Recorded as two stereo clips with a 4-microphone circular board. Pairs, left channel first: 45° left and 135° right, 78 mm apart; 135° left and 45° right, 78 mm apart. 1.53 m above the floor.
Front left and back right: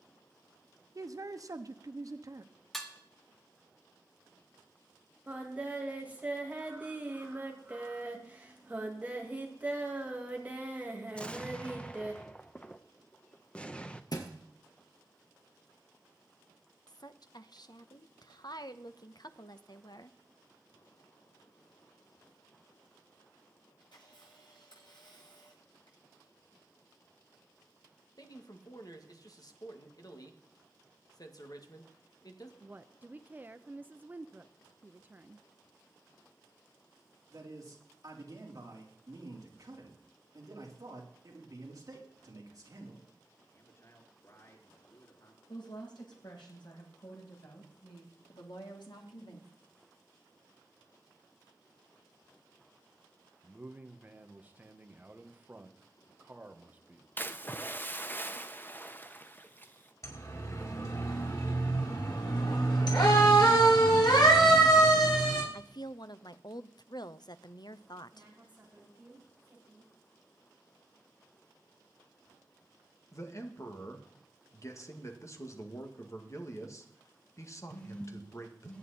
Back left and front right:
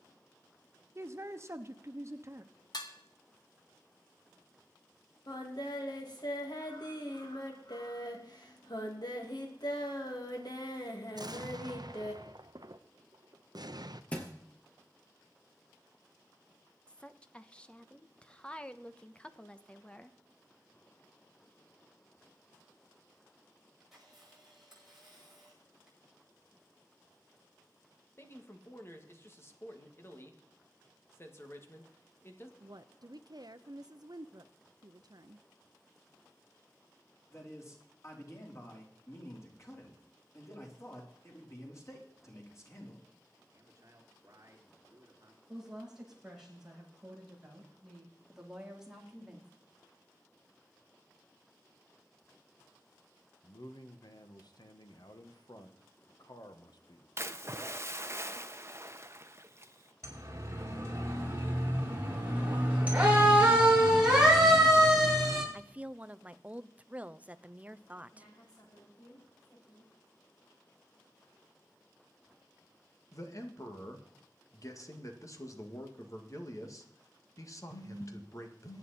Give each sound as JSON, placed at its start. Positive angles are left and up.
{"t": 0.9, "sound": "a man speaking", "azimuth_deg": -95, "distance_m": 0.9}
{"t": 2.7, "sound": "dishes clattering", "azimuth_deg": 130, "distance_m": 1.8}
{"t": 5.3, "sound": "singing", "azimuth_deg": 155, "distance_m": 2.5}
{"t": 11.1, "sound": "an explosion", "azimuth_deg": -30, "distance_m": 0.8}
{"t": 14.1, "sound": "a thud", "azimuth_deg": 65, "distance_m": 3.0}
{"t": 16.9, "sound": "a woman speaking", "azimuth_deg": 60, "distance_m": 1.0}
{"t": 23.8, "sound": "a camera shutter", "azimuth_deg": 40, "distance_m": 9.5}
{"t": 28.2, "sound": "a man speaking", "azimuth_deg": 80, "distance_m": 2.0}
{"t": 32.6, "sound": "a woman speaking", "azimuth_deg": -70, "distance_m": 0.6}
{"t": 37.3, "sound": "a man speaking", "azimuth_deg": -175, "distance_m": 4.0}
{"t": 43.5, "sound": "a man speaking", "azimuth_deg": 0, "distance_m": 5.5}
{"t": 45.5, "sound": "a woman speaking", "azimuth_deg": 40, "distance_m": 8.5}
{"t": 48.3, "sound": "a woman speaking", "azimuth_deg": 40, "distance_m": 2.5}
{"t": 53.4, "sound": "a man speaking", "azimuth_deg": 160, "distance_m": 1.4}
{"t": 57.2, "sound": "a splash", "azimuth_deg": -10, "distance_m": 0.9}
{"t": 60.0, "sound": "a siren", "azimuth_deg": 5, "distance_m": 5.5}
{"t": 65.5, "sound": "a woman speaking", "azimuth_deg": 25, "distance_m": 0.6}
{"t": 68.1, "sound": "a woman speaking", "azimuth_deg": 160, "distance_m": 8.0}
{"t": 73.1, "sound": "a man speaking", "azimuth_deg": 95, "distance_m": 2.0}
{"t": 77.7, "sound": "a phone buzzing", "azimuth_deg": 120, "distance_m": 2.5}